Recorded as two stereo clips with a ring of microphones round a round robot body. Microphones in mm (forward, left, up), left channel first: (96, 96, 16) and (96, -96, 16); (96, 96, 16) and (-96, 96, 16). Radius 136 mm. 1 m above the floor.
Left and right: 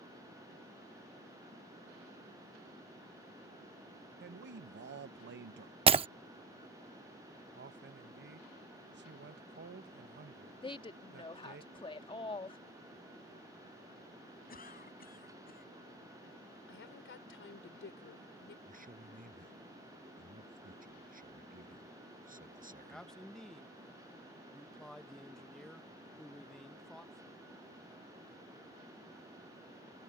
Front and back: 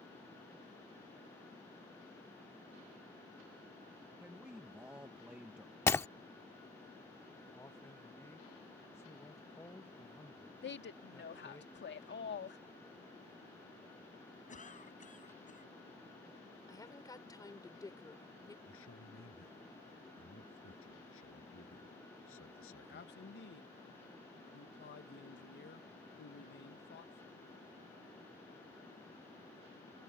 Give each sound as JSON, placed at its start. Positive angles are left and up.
{"t": 4.2, "sound": "a man speaking", "azimuth_deg": -95}
{"t": 5.9, "sound": "breaking glass", "azimuth_deg": -65}
{"t": 7.5, "sound": "a man speaking", "azimuth_deg": -80}
{"t": 10.6, "sound": "a woman speaking", "azimuth_deg": 25}
{"t": 14.5, "sound": "a cough", "azimuth_deg": 50}
{"t": 16.7, "sound": "a woman speaking", "azimuth_deg": 70}
{"t": 18.6, "sound": "a man speaking", "azimuth_deg": -45}
{"t": 22.8, "sound": "a man speaking", "azimuth_deg": 5}